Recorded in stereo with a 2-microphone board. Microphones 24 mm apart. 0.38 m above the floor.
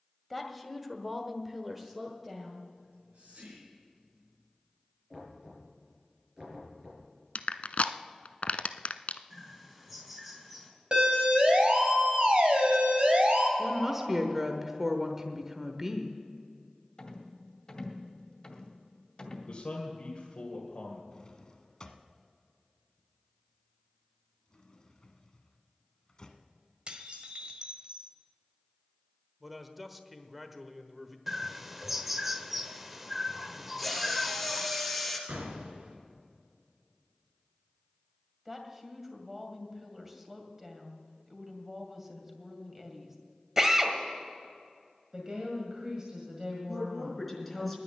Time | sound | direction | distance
0.3 | a woman speaking | 5° left (ahead or behind) | 1.9 m
2.8 | whispering | 70° right (ahead or behind) | 5 m
5.1 | knocking | 15° right (ahead or behind) | 6 m
7.3 | crushing | 70° left (ahead or behind) | 0.6 m
9.3 | a bird | 15° right (ahead or behind) | 3 m
10.9 | a siren | 40° right (ahead or behind) | 3 m
13.6 | a woman speaking | 15° right (ahead or behind) | 1.1 m
17.0 | a rattle | 30° left (ahead or behind) | 2 m
19.5 | a man speaking | 45° left (ahead or behind) | 1.9 m
21.1 | a drawer | 30° left (ahead or behind) | 1.2 m
26.9 | dishes clattering | 45° right (ahead or behind) | 1.3 m
29.4 | a man speaking | 5° right (ahead or behind) | 1.1 m
31.3 | a bird | 10° right (ahead or behind) | 1.0 m
33.8 | a drill | 5° right (ahead or behind) | 3 m
35.3 | an explosion | 60° right (ahead or behind) | 2.5 m
38.5 | a woman speaking | 15° right (ahead or behind) | 2.5 m
43.6 | a drill | 20° right (ahead or behind) | 1.5 m
45.1 | a woman speaking | 25° right (ahead or behind) | 1.8 m
46.7 | a woman speaking | 5° left (ahead or behind) | 4 m